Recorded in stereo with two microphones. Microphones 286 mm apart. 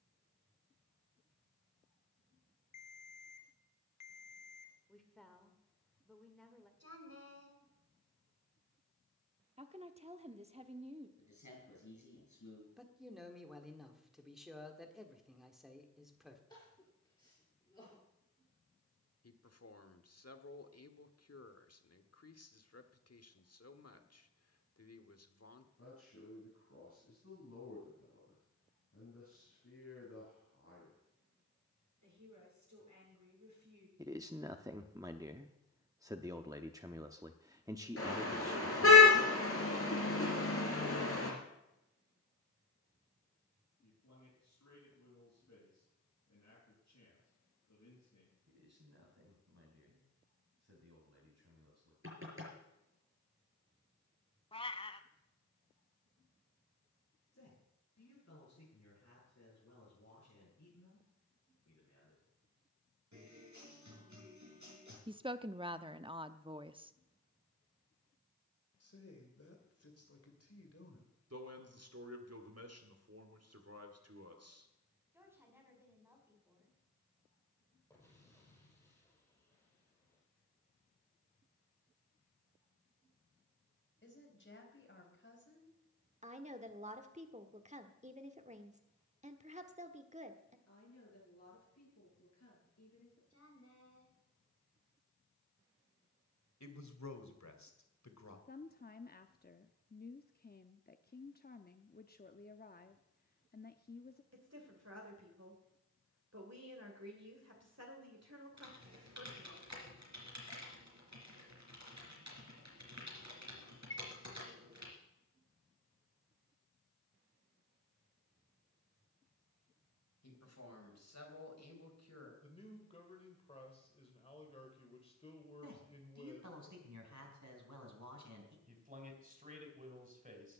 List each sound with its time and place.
2.7 s a ringtone: 75° left (ahead or behind), 1.3 m
4.9 s a woman speaking: centre (ahead or behind), 1.8 m
6.8 s a woman speaking: 55° right (ahead or behind), 3 m
9.6 s a woman speaking: 20° right (ahead or behind), 1.2 m
11.2 s a man speaking: 80° left, 9 m
12.8 s a man speaking: centre (ahead or behind), 1.7 m
16.5 s crying: 15° left (ahead or behind), 5 m
19.2 s a man speaking: 60° left (ahead or behind), 1.3 m
25.8 s a man speaking: 55° left (ahead or behind), 3.5 m
32.0 s a woman speaking: 85° right, 8.5 m
34.0 s a man speaking: 10° right (ahead or behind), 0.7 m
38.0 s a car horn: 50° left (ahead or behind), 4.5 m
43.8 s a man speaking: 70° left (ahead or behind), 7.5 m
48.5 s a man speaking: 65° right (ahead or behind), 3 m
52.0 s knocking: 45° right (ahead or behind), 7 m
54.5 s a cat meowing: 20° left (ahead or behind), 0.8 m
57.3 s a man speaking: 55° left (ahead or behind), 8.5 m
63.1 s a guitar: 85° right, 7.5 m
65.1 s a woman speaking: 20° right (ahead or behind), 0.6 m
68.8 s a man speaking: 55° left (ahead or behind), 2.5 m
71.3 s a man speaking: 60° right (ahead or behind), 2 m
75.1 s a woman speaking: 10° right (ahead or behind), 4.5 m
77.9 s an explosion: 10° left (ahead or behind), 5 m
84.0 s a woman speaking: 40° left (ahead or behind), 3.5 m
86.2 s a woman speaking: 25° right (ahead or behind), 1.3 m
90.7 s a woman speaking: 60° left (ahead or behind), 9.5 m
93.3 s a woman speaking: 55° left (ahead or behind), 3.5 m
96.6 s a man speaking: 75° left (ahead or behind), 2 m
98.5 s a woman speaking: 35° left (ahead or behind), 0.6 m
104.3 s a woman speaking: 60° right (ahead or behind), 2 m
108.6 s typing on a keyboard: 70° right (ahead or behind), 3.5 m
113.9 s a chime: 50° left (ahead or behind), 2 m
120.2 s a man speaking: 70° left (ahead or behind), 4 m
122.4 s a man speaking: 20° left (ahead or behind), 2.5 m
125.6 s a man speaking: 80° right, 3.5 m
128.7 s a man speaking: 30° right (ahead or behind), 3.5 m